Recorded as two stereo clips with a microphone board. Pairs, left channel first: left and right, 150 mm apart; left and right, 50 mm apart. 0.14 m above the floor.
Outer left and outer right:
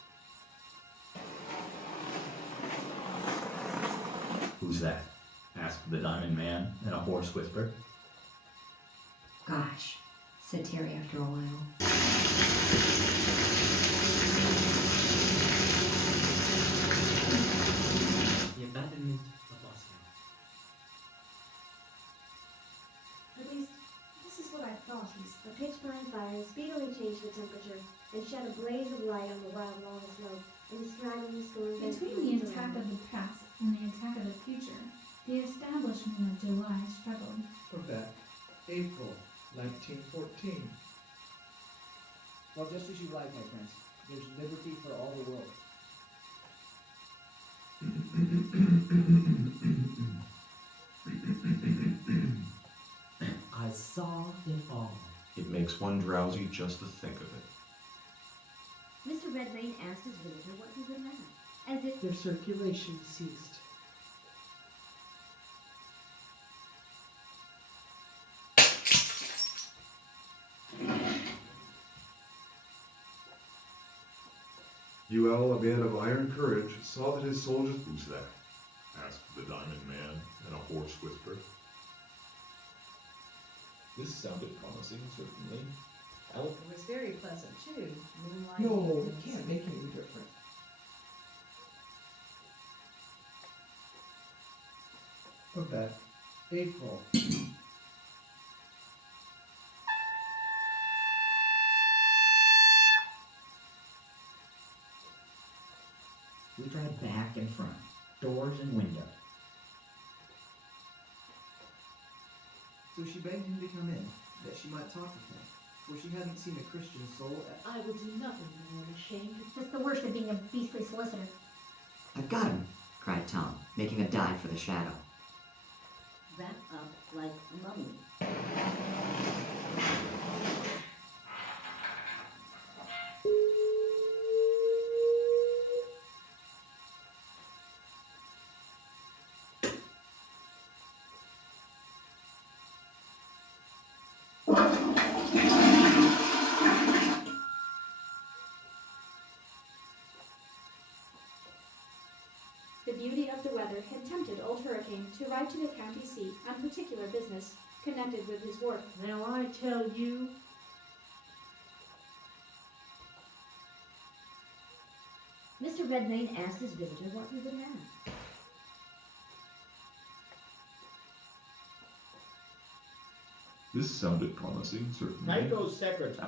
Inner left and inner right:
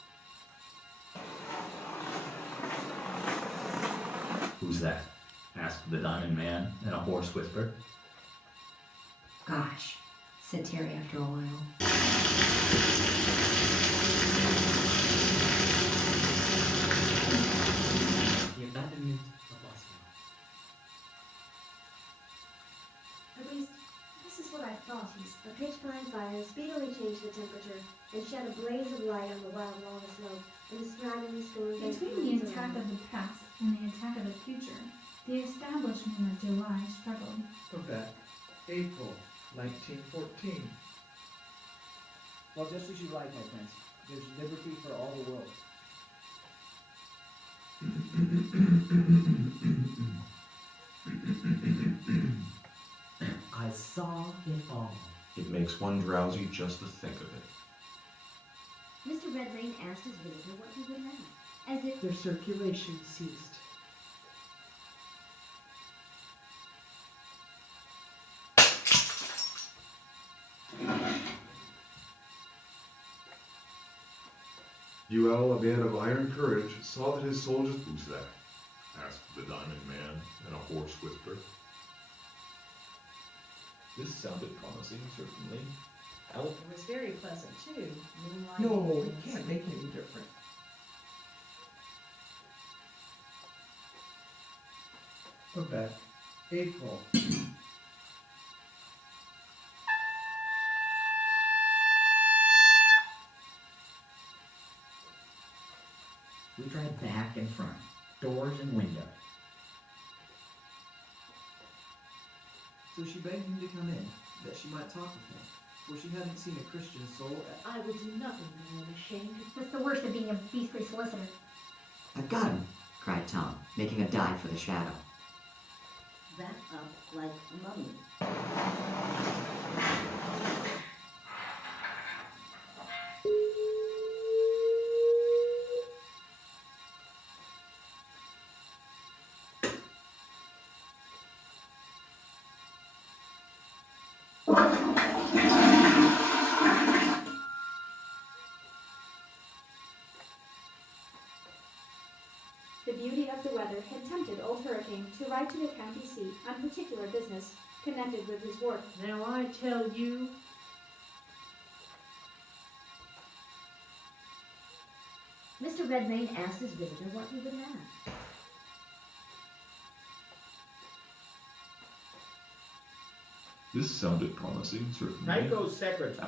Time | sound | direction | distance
1.1 | footsteps | 70° left (ahead or behind) | 2 m
4.6 | a man speaking | 20° left (ahead or behind) | 1.1 m
9.5 | a woman speaking | 25° left (ahead or behind) | 1.7 m
11.8 | boiling | 20° left (ahead or behind) | 1.2 m
18.6 | a man speaking | 5° right (ahead or behind) | 2 m
23.4 | a woman speaking | 55° left (ahead or behind) | 3 m
25.4 | a woman speaking | 15° left (ahead or behind) | 1.4 m
31.8 | a woman speaking | 45° left (ahead or behind) | 2.5 m
37.7 | a woman speaking | 50° left (ahead or behind) | 2.5 m
42.5 | a man speaking | 60° left (ahead or behind) | 2 m
47.8 | a cough | 5° left (ahead or behind) | 1.5 m
53.5 | a man speaking | 35° left (ahead or behind) | 1.6 m
55.4 | a man speaking | centre (ahead or behind) | 1.3 m
59.0 | a woman speaking | 5° left (ahead or behind) | 1.0 m
62.0 | a woman speaking | 30° left (ahead or behind) | 1.4 m
68.6 | breaking glass | 80° left | 0.6 m
70.7 | a drawer | 75° left (ahead or behind) | 2.0 m
75.1 | a man speaking | 20° left (ahead or behind) | 1.4 m
77.8 | a man speaking | 20° right (ahead or behind) | 1.2 m
84.0 | a man speaking | 45° left (ahead or behind) | 2.5 m
86.6 | a woman speaking | 10° right (ahead or behind) | 2 m
88.6 | a woman speaking | 65° left (ahead or behind) | 3 m
95.5 | a woman speaking | 35° left (ahead or behind) | 2.5 m
97.1 | a clunk | 40° right (ahead or behind) | 0.6 m
99.9 | a trumpet | 30° right (ahead or behind) | 0.6 m
106.6 | a man speaking | 30° left (ahead or behind) | 1.6 m
112.9 | a man speaking | 15° right (ahead or behind) | 1.2 m
117.6 | a woman speaking | 40° left (ahead or behind) | 2 m
119.6 | a woman speaking | 25° right (ahead or behind) | 1.1 m
122.2 | a man speaking | centre (ahead or behind) | 1.1 m
126.3 | a woman speaking | 10° left (ahead or behind) | 1.7 m
128.2 | footsteps | 75° left (ahead or behind) | 0.6 m
129.8 | a squeak | 55° left (ahead or behind) | 2.0 m
133.2 | an alarm | 50° left (ahead or behind) | 1.2 m
139.6 | hammering | 55° left (ahead or behind) | 1.6 m
144.5 | a toilet flushing | 65° left (ahead or behind) | 3 m
147.3 | a guitar | 50° left (ahead or behind) | 1.2 m
152.9 | a woman speaking | 65° left (ahead or behind) | 2.5 m
158.9 | a woman speaking | 20° right (ahead or behind) | 1.7 m
165.6 | a woman speaking | 50° left (ahead or behind) | 2.5 m
168.1 | a gunshot | 65° left (ahead or behind) | 1.1 m
173.7 | a man speaking | 20° right (ahead or behind) | 1.1 m
175.3 | a man speaking | 50° left (ahead or behind) | 2 m